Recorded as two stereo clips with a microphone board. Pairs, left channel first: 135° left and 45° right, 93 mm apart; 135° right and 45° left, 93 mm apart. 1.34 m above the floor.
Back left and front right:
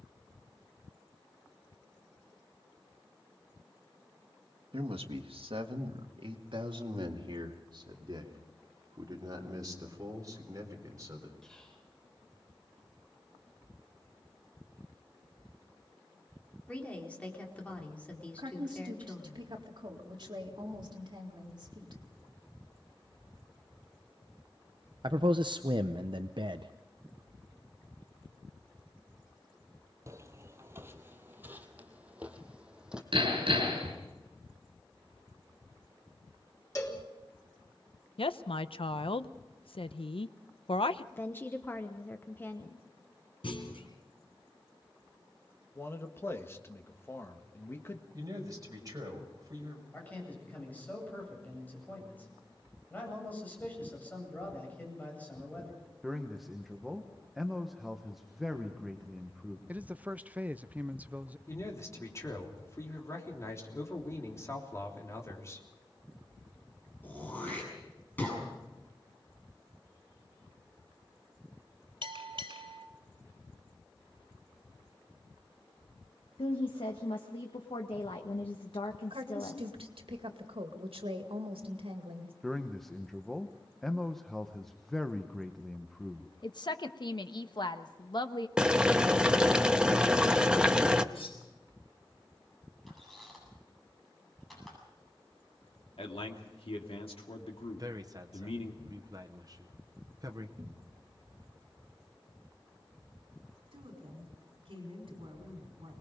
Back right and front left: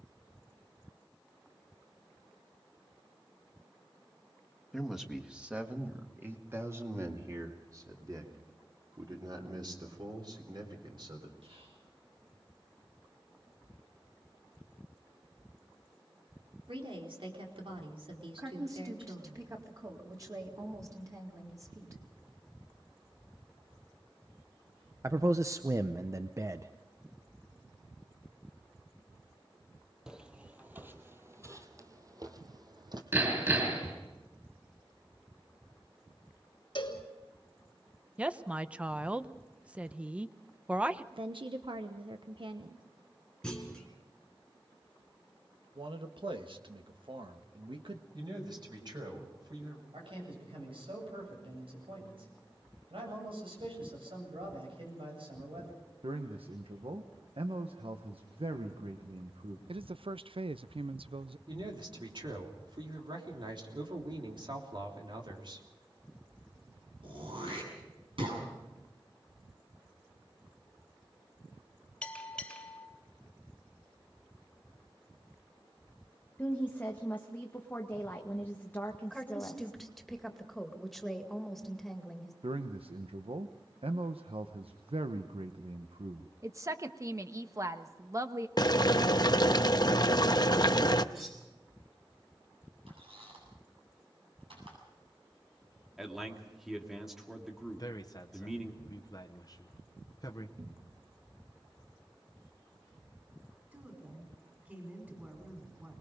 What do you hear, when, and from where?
4.7 s a man speaking: 45° right, 1.6 m; by 11.3 s 10° left, 4.5 m
11.4 s whispering: 55° left, 1.9 m
16.7 s a woman speaking: 60° left, 4 m
18.4 s a woman speaking: 5° right, 3.5 m
25.0 s a man speaking: 10° right, 0.7 m
30.1 s footsteps: 30° right, 1.5 m; by 33.0 s 35° left, 2 m
33.1 s hammering: 20° right, 5.5 m
36.8 s a cowbell: 170° right, 3.5 m
38.2 s a woman speaking: 120° left, 0.8 m
41.1 s a woman speaking: 70° left, 1.0 m
43.4 s a clunk: 145° left, 3 m
45.8 s a man speaking: 70° left, 1.5 m
48.1 s a man speaking: 5° left, 5.5 m
49.9 s a man speaking: 65° left, 8.5 m
56.0 s a man speaking: 45° left, 1.3 m
59.7 s a man speaking: 30° left, 0.6 m
61.5 s a man speaking: 75° left, 3.5 m
67.0 s throat clearing: 65° left, 6.5 m
72.0 s a bell: 55° right, 2 m
76.4 s a woman speaking: 155° left, 1.4 m
79.1 s a woman speaking: 50° right, 2.5 m
82.4 s a man speaking: 50° left, 0.9 m
86.4 s a woman speaking: 100° left, 1.1 m
88.6 s boiling: 120° right, 0.8 m
91.1 s cutlery clinking: 130° left, 5 m
92.9 s a squeak: 50° left, 8 m
96.0 s a man speaking: 130° left, 2.5 m
97.7 s a man speaking: 90° right, 1.0 m
100.6 s a cupboard door: straight ahead, 1.0 m
103.7 s a woman speaking: 20° right, 4.5 m